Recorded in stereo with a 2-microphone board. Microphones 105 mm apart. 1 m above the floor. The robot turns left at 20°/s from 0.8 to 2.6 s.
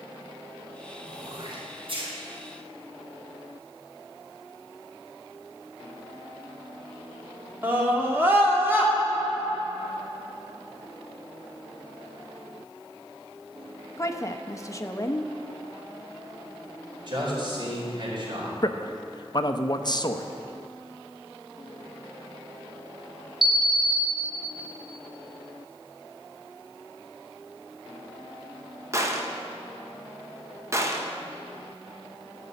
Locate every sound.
1.1 s throat clearing: 40° right (ahead or behind), 3.5 m; by 2.1 s 60° right (ahead or behind), 3.5 m
7.6 s a scream: 20° right (ahead or behind), 2.5 m
14.0 s a woman speaking: 30° left (ahead or behind), 0.7 m
17.1 s a man speaking: 45° right (ahead or behind), 4.5 m
18.6 s a man speaking: 40° left (ahead or behind), 0.7 m
23.4 s an alarm: 5° right (ahead or behind), 2 m
28.9 s a gunshot: 25° right (ahead or behind), 1.0 m